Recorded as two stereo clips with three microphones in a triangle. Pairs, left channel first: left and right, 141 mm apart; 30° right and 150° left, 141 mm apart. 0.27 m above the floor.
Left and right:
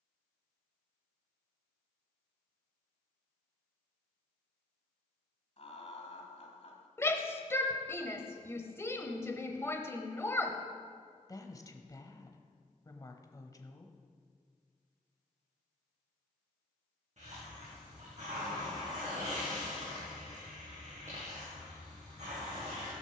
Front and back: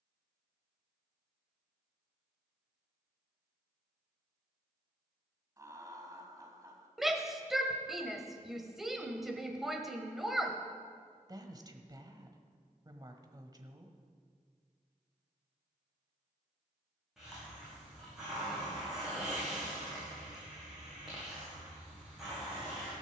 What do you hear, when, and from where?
5.6 s laughter: 95° left, 1.7 m
7.0 s a shout: 65° left, 1.2 m
11.3 s a woman speaking: 125° left, 1.1 m
17.2 s a hiss: 125° right, 6 m